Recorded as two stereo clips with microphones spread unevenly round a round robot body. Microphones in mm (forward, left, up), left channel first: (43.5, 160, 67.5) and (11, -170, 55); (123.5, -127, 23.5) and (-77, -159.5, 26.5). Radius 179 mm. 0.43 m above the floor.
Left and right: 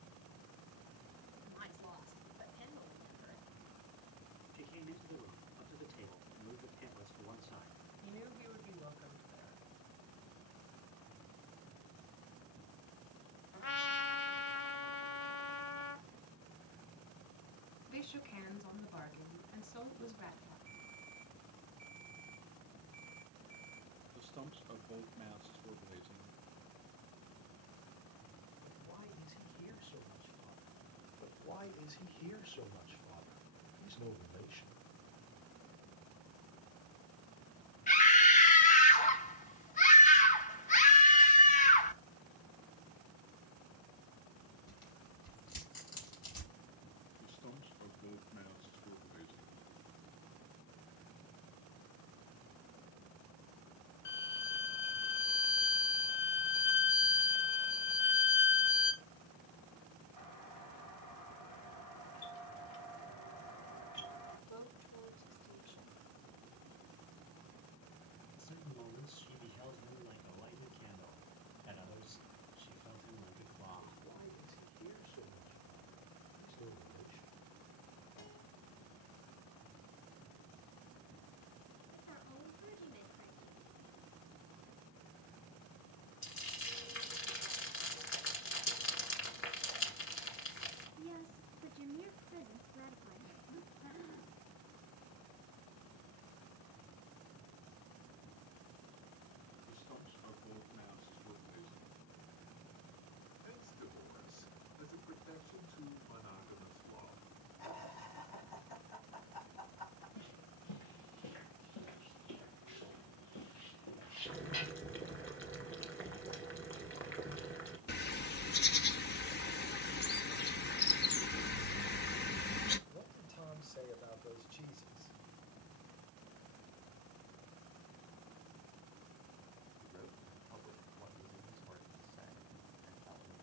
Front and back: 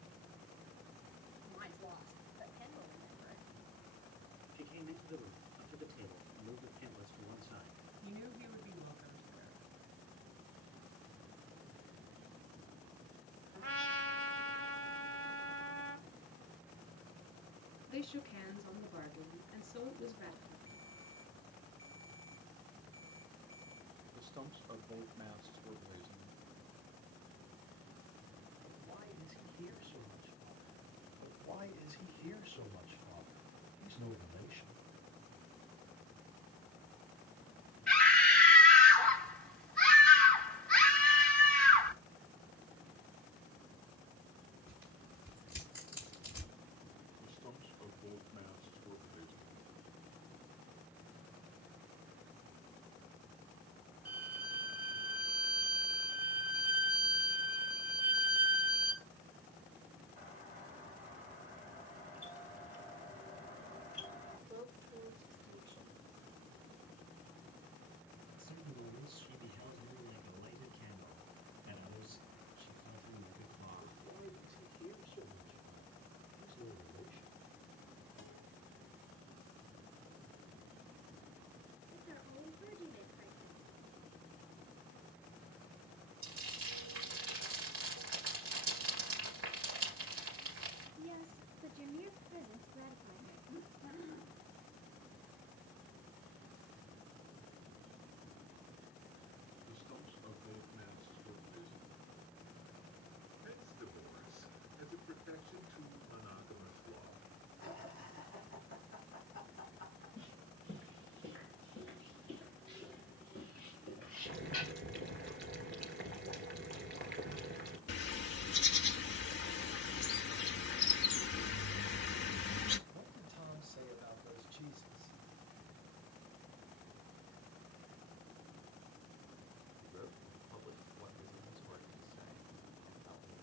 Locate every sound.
1.5 s a woman speaking: 90° left, 2 m
4.5 s a man speaking: 65° left, 5 m
8.0 s a woman speaking: 140° left, 2.5 m
13.5 s a trumpet: 145° left, 0.7 m
17.9 s a woman speaking: 45° left, 3 m
20.7 s a ringtone: 45° left, 3 m
24.1 s a man speaking: 130° right, 0.8 m
28.6 s a man speaking: 90° left, 2.5 m
31.2 s a man speaking: 50° left, 1.9 m
37.9 s a scream: 85° left, 0.7 m
44.7 s tearing paper: 90° left, 3.5 m
47.2 s a man speaking: 65° left, 1.1 m
54.0 s a violin: 65° left, 0.7 m
60.2 s a doorbell: 65° left, 3 m
64.5 s a woman speaking: 115° left, 2 m
68.4 s a man speaking: 155° left, 1.9 m
73.8 s a man speaking: 80° left, 5.5 m
78.2 s a guitar: 45° left, 1.6 m
81.9 s a woman speaking: 85° left, 5.5 m
86.2 s frying: 140° left, 1.4 m
91.0 s a woman speaking: 150° right, 1.1 m
93.2 s laughter: 90° left, 2 m
99.7 s a man speaking: 80° left, 2.5 m
103.4 s a man speaking: 80° left, 5 m
107.6 s laughter: 75° left, 3 m
110.2 s footsteps: 125° left, 2 m; by 114.7 s 60° left, 2.5 m
114.2 s boiling: 170° left, 1.9 m
117.9 s a bird: 25° left, 0.6 m
122.9 s a man speaking: 145° left, 1.6 m
129.8 s a man speaking: straight ahead, 1.5 m